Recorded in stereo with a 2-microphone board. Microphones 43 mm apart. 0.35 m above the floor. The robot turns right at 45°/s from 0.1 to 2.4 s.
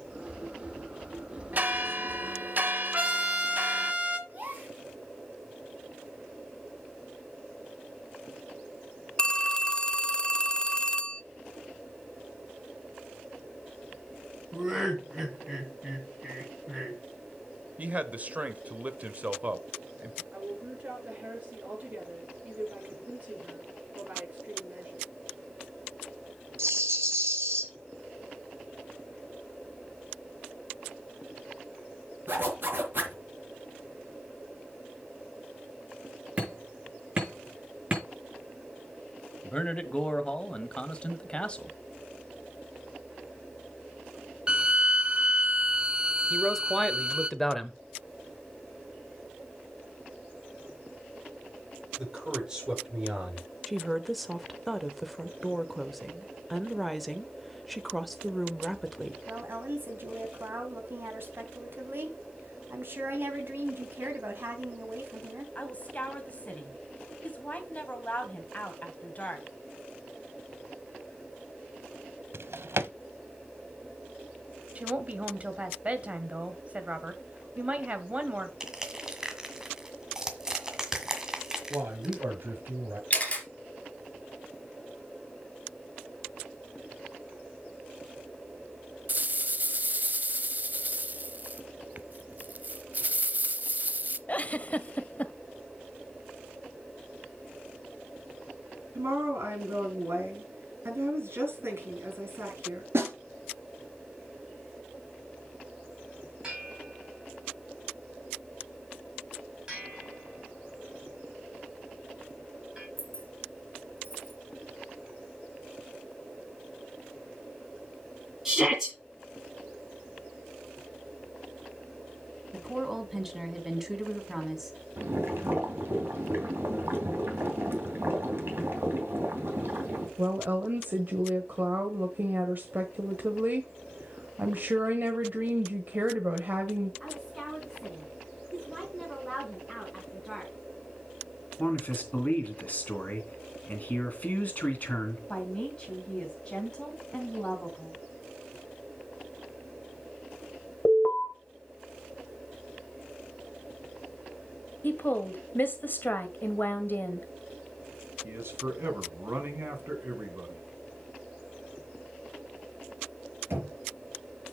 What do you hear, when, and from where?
1.5 s a bell: 115° right, 1.0 m; by 3.9 s 80° right, 1.0 m
2.9 s a trumpet: 35° right (ahead or behind), 2.5 m
4.3 s a gasp: 40° right (ahead or behind), 3.5 m
9.2 s a phone ringing: 20° left (ahead or behind), 0.6 m
14.5 s laughter: 10° right (ahead or behind), 4 m
17.8 s a man speaking: 35° right (ahead or behind), 1.1 m
20.3 s a woman speaking: 35° right (ahead or behind), 5.5 m
26.6 s a rattle: 80° right, 2 m
32.3 s a zipper: 50° right (ahead or behind), 5 m
36.4 s hammering: 25° right (ahead or behind), 5.5 m
39.4 s a man speaking: 25° left (ahead or behind), 1.5 m
44.5 s a violin: 20° right (ahead or behind), 0.7 m
46.3 s a man speaking: 10° left (ahead or behind), 1.0 m
52.0 s a man speaking: 15° right (ahead or behind), 6 m
53.7 s a woman speaking: centre (ahead or behind), 1.0 m
59.3 s a woman speaking: 60° right (ahead or behind), 3 m
65.5 s a woman speaking: 35° left (ahead or behind), 2.5 m
72.3 s a drawer: 70° right (ahead or behind), 0.6 m
74.8 s a woman speaking: 30° right (ahead or behind), 1.8 m
78.6 s crushing: 15° right (ahead or behind), 1.7 m
81.7 s a man speaking: 50° right (ahead or behind), 2 m
83.1 s a camera shutter: 35° left (ahead or behind), 3 m
89.1 s a rattle: 40° right (ahead or behind), 0.6 m
94.3 s a giggle: 35° left (ahead or behind), 0.5 m
99.0 s a woman speaking: 65° right (ahead or behind), 6 m
102.9 s a snare drum: 65° right (ahead or behind), 4 m
106.4 s a bell: 25° right (ahead or behind), 6 m
113.0 s keys jangling: 60° right (ahead or behind), 2.5 m
118.5 s a shout: 10° right (ahead or behind), 4.5 m
122.5 s a woman speaking: 10° right (ahead or behind), 2.5 m
125.0 s boiling: 60° right (ahead or behind), 2.5 m
130.2 s a woman speaking: 50° right (ahead or behind), 1.3 m
137.0 s a woman speaking: centre (ahead or behind), 3.5 m
141.6 s a man speaking: 35° left (ahead or behind), 3 m
145.3 s a woman speaking: 20° left (ahead or behind), 2.5 m
150.8 s an alarm: 40° left (ahead or behind), 2.5 m
154.8 s a woman speaking: 50° left (ahead or behind), 2 m
158.2 s a man speaking: 60° right (ahead or behind), 3.5 m
163.5 s knocking: 55° right (ahead or behind), 4.5 m